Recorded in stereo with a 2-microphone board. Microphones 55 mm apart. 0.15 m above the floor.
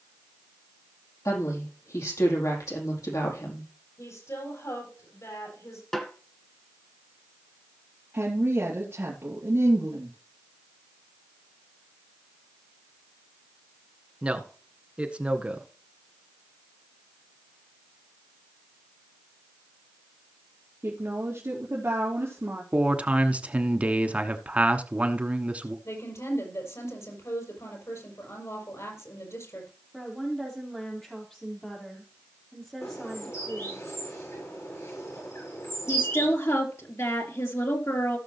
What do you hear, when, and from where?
1.2 s a woman speaking: 75° left (ahead or behind), 4.5 m
4.0 s a woman speaking: 80° left, 9 m
5.9 s a snare drum: 5° left (ahead or behind), 1.7 m
8.1 s a woman speaking: 45° right (ahead or behind), 3 m
14.2 s a man speaking: 20° right (ahead or behind), 1.4 m
20.8 s a woman speaking: 45° right (ahead or behind), 4 m
22.7 s a man speaking: 25° right (ahead or behind), 1.3 m
25.9 s a woman speaking: 65° left (ahead or behind), 5 m
29.9 s a woman speaking: 10° left (ahead or behind), 4.5 m
32.8 s a bird: 60° left (ahead or behind), 7.5 m
35.9 s a woman speaking: 60° left (ahead or behind), 3 m